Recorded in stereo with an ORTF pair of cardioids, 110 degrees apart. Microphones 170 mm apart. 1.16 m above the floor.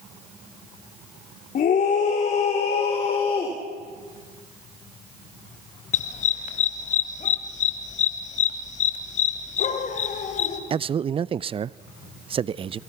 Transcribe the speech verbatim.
Absolutely nothing, sir, said the agent.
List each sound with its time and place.
1.6 s a scream: 55° left, 3.5 m; by 3.6 s 30° left, 4.5 m
5.9 s a dog barking: 50° left, 2.5 m
10.7 s a man speaking: 30° right, 0.6 m